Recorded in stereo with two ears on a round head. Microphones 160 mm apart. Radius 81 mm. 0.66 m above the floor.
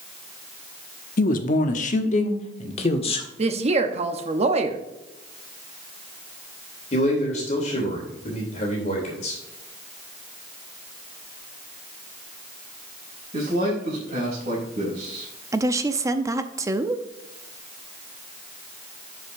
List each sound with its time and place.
1.2 s a man speaking: 50° left (ahead or behind), 0.9 m; by 3.3 s 35° left (ahead or behind), 1.7 m
3.4 s a woman speaking: 35° right (ahead or behind), 0.8 m
6.9 s a man speaking: 40° left (ahead or behind), 3 m
13.3 s a man speaking: 40° right (ahead or behind), 4 m
15.5 s a woman speaking: 20° right (ahead or behind), 0.6 m